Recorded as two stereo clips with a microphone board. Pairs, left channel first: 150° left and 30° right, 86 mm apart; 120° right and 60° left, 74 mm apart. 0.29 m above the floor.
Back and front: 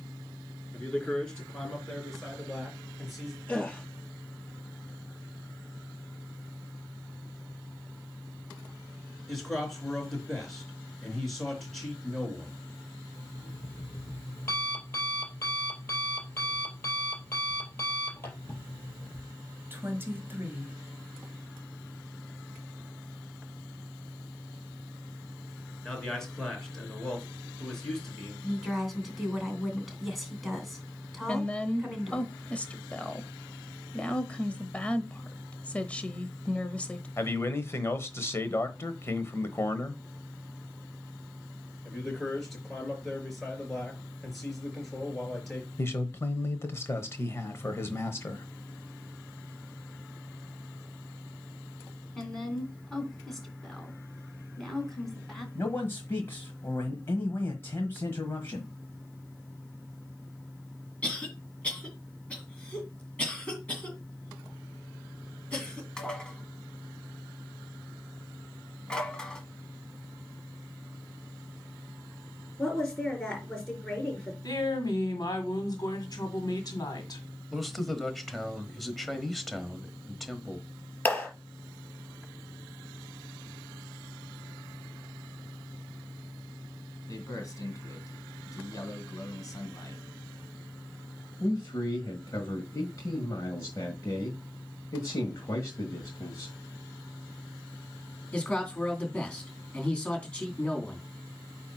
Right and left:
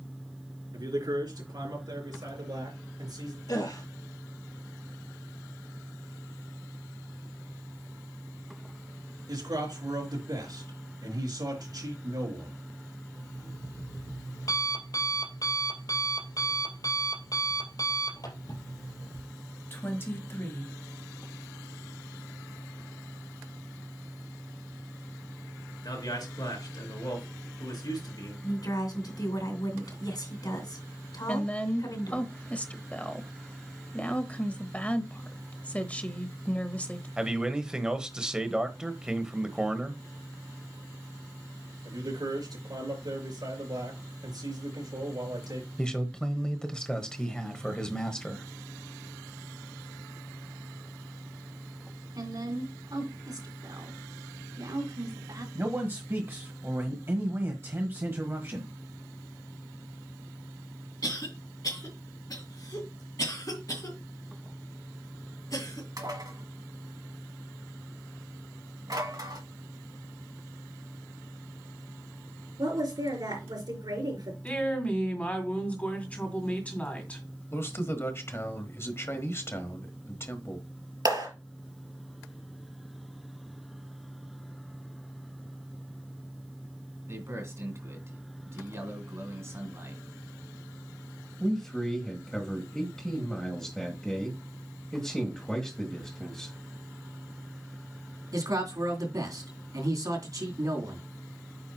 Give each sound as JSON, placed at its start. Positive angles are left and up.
{"t": 0.7, "sound": "a man speaking", "azimuth_deg": 75, "distance_m": 3.5}
{"t": 3.5, "sound": "a gasp", "azimuth_deg": -140, "distance_m": 3.0}
{"t": 9.3, "sound": "a man speaking", "azimuth_deg": 60, "distance_m": 4.0}
{"t": 13.1, "sound": "an alarm clock", "azimuth_deg": -150, "distance_m": 3.0}
{"t": 19.7, "sound": "a woman speaking", "azimuth_deg": -85, "distance_m": 1.9}
{"t": 25.8, "sound": "a man speaking", "azimuth_deg": -125, "distance_m": 4.0}
{"t": 28.4, "sound": "a woman speaking", "azimuth_deg": -120, "distance_m": 2.5}
{"t": 31.3, "sound": "a woman speaking", "azimuth_deg": -160, "distance_m": 0.9}
{"t": 37.2, "sound": "a man speaking", "azimuth_deg": 130, "distance_m": 1.1}
{"t": 41.9, "sound": "a man speaking", "azimuth_deg": 60, "distance_m": 4.0}
{"t": 45.8, "sound": "a man speaking", "azimuth_deg": 170, "distance_m": 1.1}
{"t": 52.1, "sound": "a woman speaking", "azimuth_deg": 60, "distance_m": 3.0}
{"t": 55.5, "sound": "a man speaking", "azimuth_deg": 95, "distance_m": 1.3}
{"t": 61.0, "sound": "a cough", "azimuth_deg": -140, "distance_m": 2.5}
{"t": 66.0, "sound": "dishes clattering", "azimuth_deg": 70, "distance_m": 1.4}
{"t": 72.6, "sound": "a woman speaking", "azimuth_deg": 70, "distance_m": 4.0}
{"t": 74.4, "sound": "a woman speaking", "azimuth_deg": 175, "distance_m": 1.9}
{"t": 77.5, "sound": "a man speaking", "azimuth_deg": -125, "distance_m": 1.3}
{"t": 81.0, "sound": "a clap", "azimuth_deg": 75, "distance_m": 4.5}
{"t": 87.1, "sound": "a man speaking", "azimuth_deg": 105, "distance_m": 2.5}
{"t": 91.4, "sound": "a man speaking", "azimuth_deg": 165, "distance_m": 1.7}
{"t": 98.3, "sound": "a man speaking", "azimuth_deg": 75, "distance_m": 3.0}